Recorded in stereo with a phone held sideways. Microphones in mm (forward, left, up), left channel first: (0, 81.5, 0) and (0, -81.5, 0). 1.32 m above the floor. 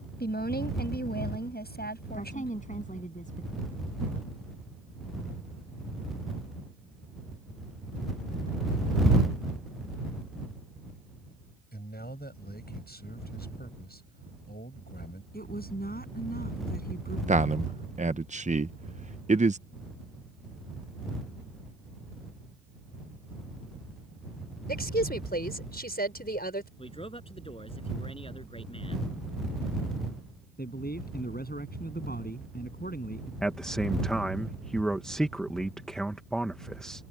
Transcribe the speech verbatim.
Bemoaning and bewailing his sad fortune. D'Artagnan translated this before. And now that lake had served his purpose, old Grammont... It was not enough that he broke... on him, added she. It is... Excuse me, please, she said to the other... Th we drove up to the door as if he were any other great man. They believed in the resurrection of the body, and accordingly... At the same time, he wrote secretly to Count Boniface.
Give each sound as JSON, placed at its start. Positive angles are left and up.
{"t": 0.2, "sound": "a woman speaking", "side_deg": 75}
{"t": 2.1, "sound": "a woman speaking", "side_deg": 50}
{"t": 11.7, "sound": "a man speaking", "side_deg": 75}
{"t": 15.3, "sound": "a woman speaking", "side_deg": 65}
{"t": 17.3, "sound": "a man speaking", "side_deg": -45}
{"t": 24.7, "sound": "a woman speaking", "side_deg": 70}
{"t": 26.8, "sound": "a man speaking", "side_deg": 35}
{"t": 30.6, "sound": "a man speaking", "side_deg": 70}
{"t": 33.4, "sound": "a man speaking", "side_deg": 5}